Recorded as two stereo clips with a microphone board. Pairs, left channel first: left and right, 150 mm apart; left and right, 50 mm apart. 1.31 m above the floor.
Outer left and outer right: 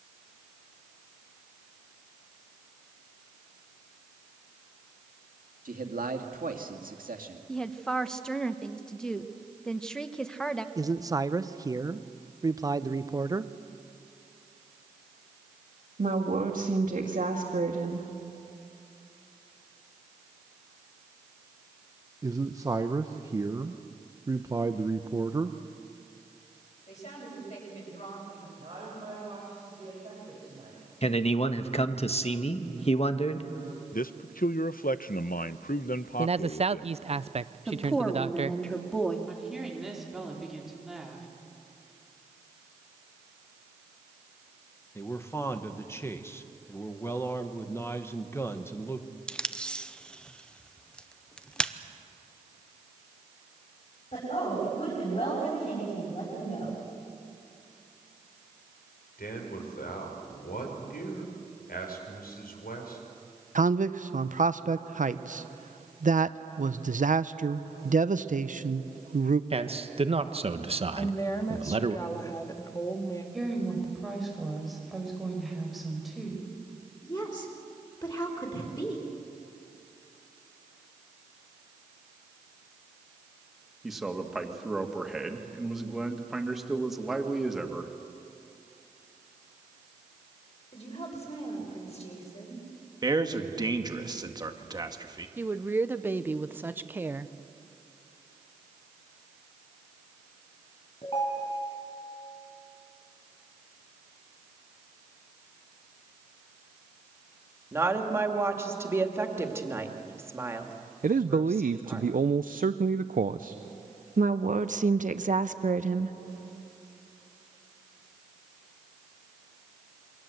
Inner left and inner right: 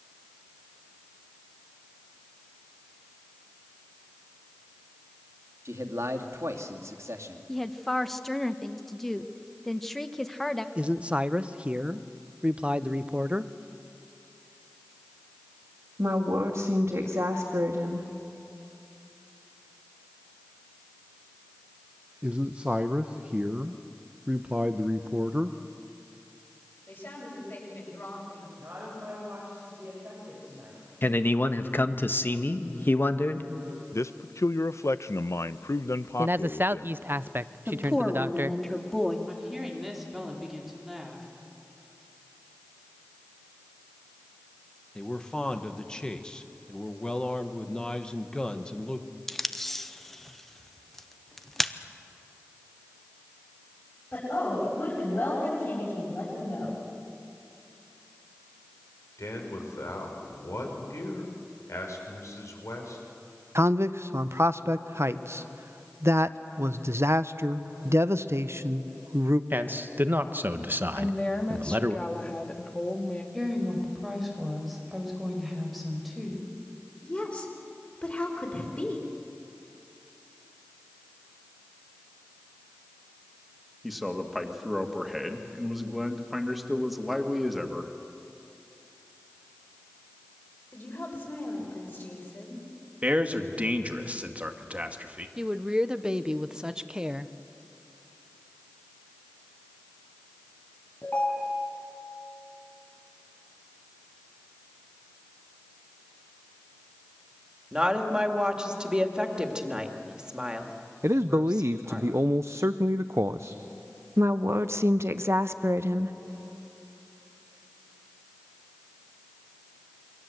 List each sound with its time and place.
5.7 s a man speaking: 70° right (ahead or behind), 2 m
7.5 s a woman speaking: 5° left (ahead or behind), 1.1 m
10.8 s a man speaking: 25° right (ahead or behind), 0.8 m
16.0 s a woman speaking: 70° right (ahead or behind), 2 m
22.2 s a man speaking: 20° right (ahead or behind), 0.8 m
26.9 s a woman speaking: 50° left (ahead or behind), 8 m
28.6 s a woman speaking: 35° right (ahead or behind), 6.5 m
31.0 s a man speaking: 45° left (ahead or behind), 1.2 m
33.9 s a man speaking: 70° left (ahead or behind), 0.7 m
36.2 s a man speaking: 45° right (ahead or behind), 0.5 m
37.7 s a woman speaking: 5° left (ahead or behind), 2.5 m
39.3 s a woman speaking: centre (ahead or behind), 4 m
45.0 s a man speaking: 15° left (ahead or behind), 1.6 m
49.3 s tape being pulled: 5° left (ahead or behind), 0.8 m
54.1 s a woman speaking: 45° left (ahead or behind), 7 m
59.2 s a man speaking: 80° left, 5 m
63.5 s a man speaking: 60° right (ahead or behind), 0.7 m
69.5 s a man speaking: 40° right (ahead or behind), 1.1 m
71.0 s a woman speaking: 20° left (ahead or behind), 2.5 m
73.3 s a woman speaking: centre (ahead or behind), 5.5 m
77.0 s a woman speaking: 30° left (ahead or behind), 4 m
83.8 s a man speaking: centre (ahead or behind), 2 m
90.7 s a woman speaking: 45° left (ahead or behind), 6.5 m
93.0 s a man speaking: 25° right (ahead or behind), 1.7 m
95.4 s a woman speaking: 15° right (ahead or behind), 0.9 m
101.0 s a ringtone: 35° left (ahead or behind), 8 m
107.7 s a woman speaking: 15° right (ahead or behind), 2 m
111.0 s a man speaking: 65° right (ahead or behind), 0.5 m
114.2 s a woman speaking: 60° right (ahead or behind), 0.8 m